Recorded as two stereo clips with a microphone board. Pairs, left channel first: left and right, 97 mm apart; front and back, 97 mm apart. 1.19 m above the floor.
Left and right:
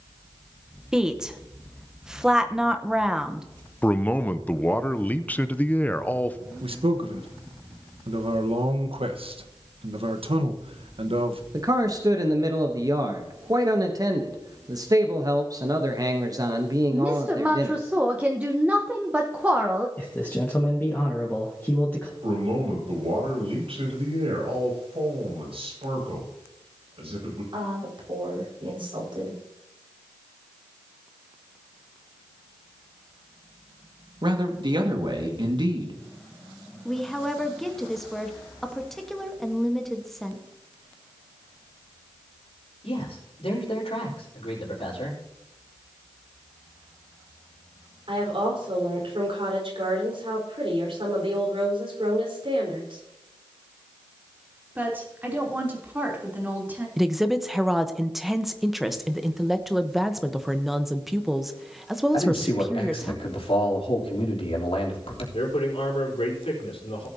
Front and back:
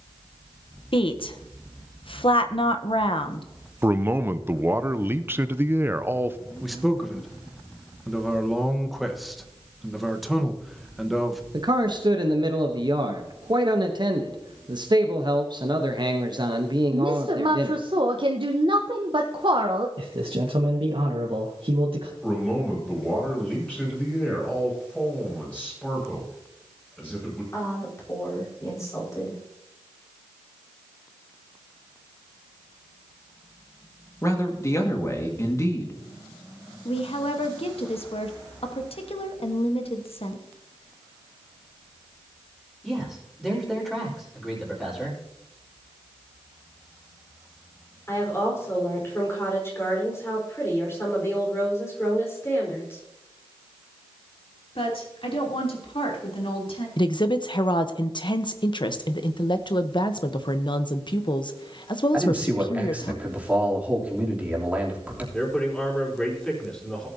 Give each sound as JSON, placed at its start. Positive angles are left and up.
{"t": 0.9, "sound": "a woman speaking", "azimuth_deg": -5, "distance_m": 0.9}
{"t": 3.8, "sound": "a man speaking", "azimuth_deg": 145, "distance_m": 0.5}
{"t": 6.6, "sound": "a man speaking", "azimuth_deg": -90, "distance_m": 1.2}
{"t": 11.5, "sound": "a man speaking", "azimuth_deg": -140, "distance_m": 1.0}
{"t": 16.9, "sound": "a woman speaking", "azimuth_deg": -165, "distance_m": 1.0}
{"t": 20.0, "sound": "a man speaking", "azimuth_deg": 160, "distance_m": 1.6}
{"t": 22.2, "sound": "a man speaking", "azimuth_deg": -75, "distance_m": 5.5}
{"t": 27.5, "sound": "a woman speaking", "azimuth_deg": -55, "distance_m": 5.5}
{"t": 34.2, "sound": "a man speaking", "azimuth_deg": -55, "distance_m": 1.8}
{"t": 36.9, "sound": "a woman speaking", "azimuth_deg": 0, "distance_m": 1.3}
{"t": 42.8, "sound": "a man speaking", "azimuth_deg": 80, "distance_m": 4.0}
{"t": 48.1, "sound": "a woman speaking", "azimuth_deg": -65, "distance_m": 4.5}
{"t": 54.8, "sound": "a woman speaking", "azimuth_deg": -20, "distance_m": 3.0}
{"t": 57.0, "sound": "a woman speaking", "azimuth_deg": -5, "distance_m": 0.9}
{"t": 62.1, "sound": "a man speaking", "azimuth_deg": 105, "distance_m": 3.0}
{"t": 65.3, "sound": "a man speaking", "azimuth_deg": 80, "distance_m": 4.0}